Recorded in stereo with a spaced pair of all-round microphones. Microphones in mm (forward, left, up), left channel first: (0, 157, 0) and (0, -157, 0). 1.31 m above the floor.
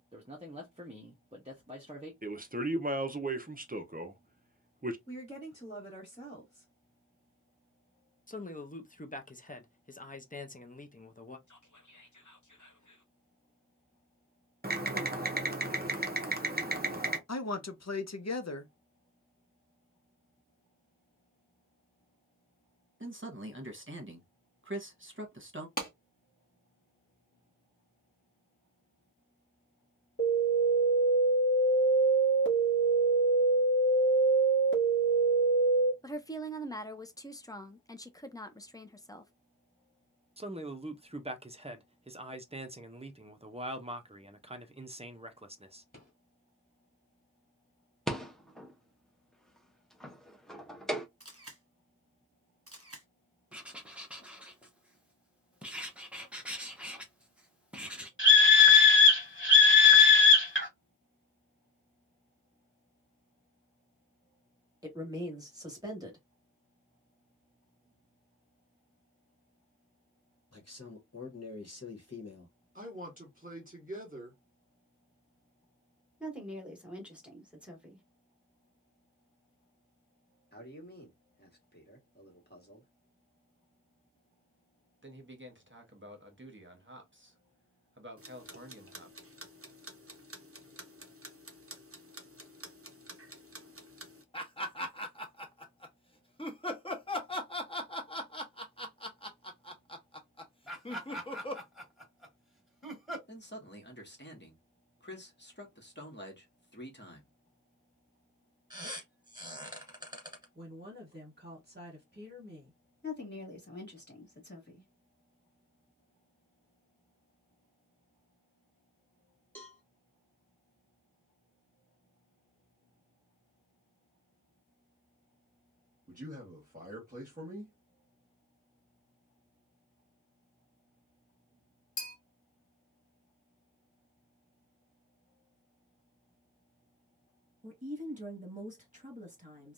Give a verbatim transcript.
There was nothing left for me but death by starvation. It was thirty miles away from Stokoe, which... We are getting to love it ourselves. Suddenly Leloup threw back his head, his eyes dancing and leaping with a what? I want to play together. Then suddenly, understanding, Chris struck the stone... But her feeling on the matter was too strong, and she could not restrain herself. Suddenly Leloup threw back his head, his eyes dancing and leaping with a wild mockery and a kind of insane recklessness. It remains suspended. Like some ordinary silly female. I want to play together. Nothing nearly so interesting, said Sophie. How do you mean? Asked Peter, a little puzzled. Then he began to talk about a duty on hops, about Californian hops. Then suddenly, understanding, Chris struck the stone ledge three times. When one of them caught sight of Peter me. Nothing nearly so interesting, said Sophie. Would you have a fireplace for me? Or even during the most troublous times,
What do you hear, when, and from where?
0.1 s a man speaking: 20° right (ahead or behind), 0.7 m
2.2 s a man speaking: 25° right (ahead or behind), 0.6 m
5.1 s a woman speaking: 20° left (ahead or behind), 1.3 m
8.3 s a man speaking: 25° left (ahead or behind), 0.6 m
11.5 s whispering: 65° left (ahead or behind), 1.1 m
14.6 s typing on a keyboard: 30° right (ahead or behind), 0.6 m
17.3 s a man speaking: 55° left (ahead or behind), 0.5 m
23.0 s a man speaking: 40° right (ahead or behind), 1.1 m
25.8 s a clap: 30° left (ahead or behind), 1.2 m
30.2 s an alarm: 35° left (ahead or behind), 0.9 m
36.0 s a woman speaking: 10° left (ahead or behind), 0.6 m
40.4 s a man speaking: 20° right (ahead or behind), 0.6 m
45.9 s a rattle: 30° left (ahead or behind), 1.7 m
48.1 s a rattle: centre (ahead or behind), 0.7 m
51.2 s a camera shutter: 45° right (ahead or behind), 0.9 m
53.5 s writing: 5° right (ahead or behind), 0.8 m
58.2 s a scream: 40° left (ahead or behind), 1.6 m
64.8 s a man speaking: 10° right (ahead or behind), 1.5 m
70.5 s a man speaking: 50° left (ahead or behind), 1.2 m
72.8 s a man speaking: 25° right (ahead or behind), 1.4 m
76.2 s a woman speaking: 5° right (ahead or behind), 1.3 m
80.5 s a man speaking: 30° left (ahead or behind), 1.4 m
85.0 s a man speaking: 35° right (ahead or behind), 1.0 m
88.2 s ticking: 45° right (ahead or behind), 0.6 m
94.3 s laughter: 15° left (ahead or behind), 0.9 m
100.7 s laughter: centre (ahead or behind), 1.5 m
103.3 s a man speaking: 35° left (ahead or behind), 1.2 m
108.7 s a squeak: 15° right (ahead or behind), 1.7 m
110.5 s a woman speaking: 30° right (ahead or behind), 1.1 m
113.0 s a woman speaking: 35° left (ahead or behind), 1.8 m
119.5 s a cowbell: 5° left (ahead or behind), 1.0 m
126.1 s a man speaking: 25° right (ahead or behind), 1.2 m
132.0 s a bell: 60° left (ahead or behind), 1.2 m
137.6 s a woman speaking: 25° right (ahead or behind), 1.7 m